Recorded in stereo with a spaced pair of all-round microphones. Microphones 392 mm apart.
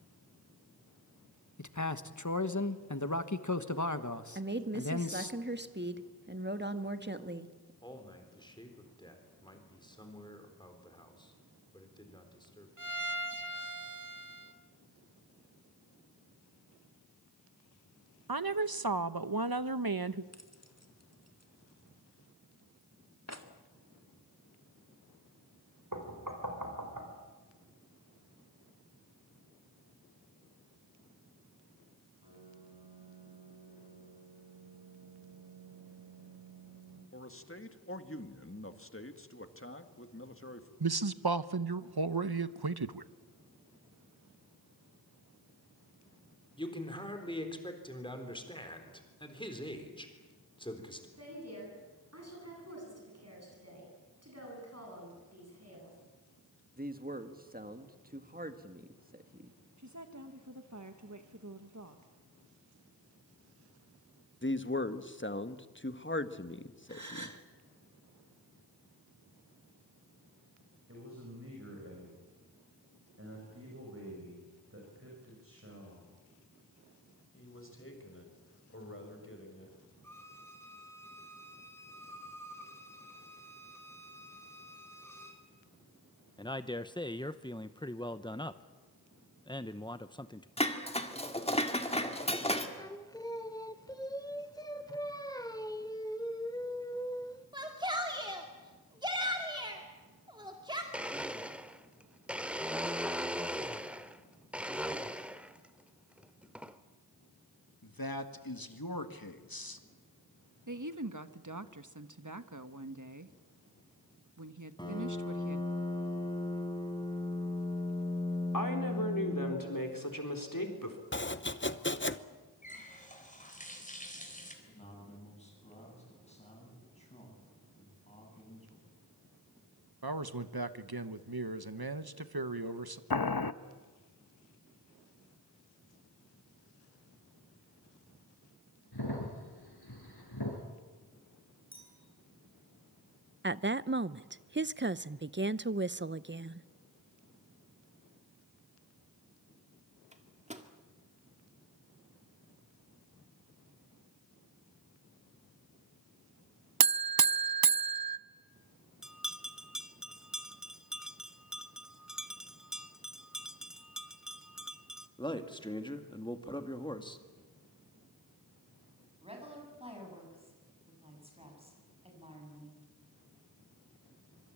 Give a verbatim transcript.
It passed Troezen and the rocky coast of Argos. I made Missy slacken her speed and rode on more gently. All night the shape of death might be somewhere about the house, but it did not disturb me. I never saw but one other man who... For a state or union of states to attack with military... Missus Boffin, you're already acquainted with. You can hardly expect him to understand at his age, said the custodian. Betty dear, I shall add horses to the carriage today to go and call on these Hales. These words sound too hard to me, said he. She sat down before the fire to wait for the little dog. These words sound too hard to me, said he. It was a meager day, and a feeble baby that pipped its shell. He was taking it, or rather getting it. And I dare say you're feeling pretty well done up, and in want of something to... That is your case. They even got the doctor some tobacco one day. When he had finished what he had... I never knew them to make such a mistake before. Bowers went back again with Mears and managed to ferry over some... At that moment, his cousin began to whistle again. Light, stranger, and we'll put up your horse. Regular fireworks, replied Scraps admiringly.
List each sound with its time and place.
1.6 s a man speaking: 50° left (ahead or behind), 1.4 m
4.3 s a woman speaking: 25° right (ahead or behind), 1.6 m
7.8 s a man speaking: 10° left (ahead or behind), 4.5 m
12.8 s a violin: 50° right (ahead or behind), 1.7 m
18.3 s a woman speaking: 65° right (ahead or behind), 0.9 m
20.3 s keys jangling: 40° left (ahead or behind), 1.9 m
25.9 s knocking: 55° right (ahead or behind), 4.5 m
32.2 s a piano: 85° right, 9 m
37.1 s a man speaking: 35° left (ahead or behind), 1.9 m
40.8 s a man speaking: 70° right (ahead or behind), 0.9 m
46.6 s a man speaking: 10° left (ahead or behind), 4 m
51.2 s a woman speaking: 40° right (ahead or behind), 10 m
56.8 s a man speaking: 20° right (ahead or behind), 1.4 m
59.8 s a woman speaking: 45° right (ahead or behind), 1.5 m
64.4 s a man speaking: 30° left (ahead or behind), 1.1 m
66.9 s a gasp: 50° right (ahead or behind), 1.8 m
70.9 s a man speaking: 35° right (ahead or behind), 6.5 m
77.3 s a man speaking: 30° left (ahead or behind), 6 m
80.0 s a violin: 5° left (ahead or behind), 4 m
86.4 s a man speaking: 10° left (ahead or behind), 0.7 m
90.6 s dishes clattering: 15° left (ahead or behind), 1.7 m
92.8 s singing: 10° left (ahead or behind), 1.6 m
97.5 s a shout: 10° right (ahead or behind), 2 m
100.9 s a blender: 5° right (ahead or behind), 1.1 m
107.8 s a man speaking: 60° left (ahead or behind), 1.9 m
110.7 s a woman speaking: 50° right (ahead or behind), 1.2 m
114.8 s a piano: 10° left (ahead or behind), 4 m
118.5 s a woman speaking: 55° left (ahead or behind), 4 m
121.1 s chopping: 30° left (ahead or behind), 0.8 m
122.6 s a running tap: 20° left (ahead or behind), 4 m
124.6 s a man speaking: 15° left (ahead or behind), 9.5 m
130.0 s a man speaking: 65° right (ahead or behind), 1.2 m
133.1 s boiling: 65° left (ahead or behind), 0.7 m
138.9 s a crack: 75° left (ahead or behind), 5 m
141.7 s a clink: 30° right (ahead or behind), 8 m
143.4 s a woman speaking: 30° right (ahead or behind), 0.6 m
150.1 s a microwave: 15° right (ahead or behind), 1.9 m
156.8 s a buzzer: 65° right (ahead or behind), 0.6 m
159.0 s a bell: centre (ahead or behind), 0.9 m
165.2 s a man speaking: 10° left (ahead or behind), 1.9 m
169.2 s a woman speaking: 15° right (ahead or behind), 7.5 m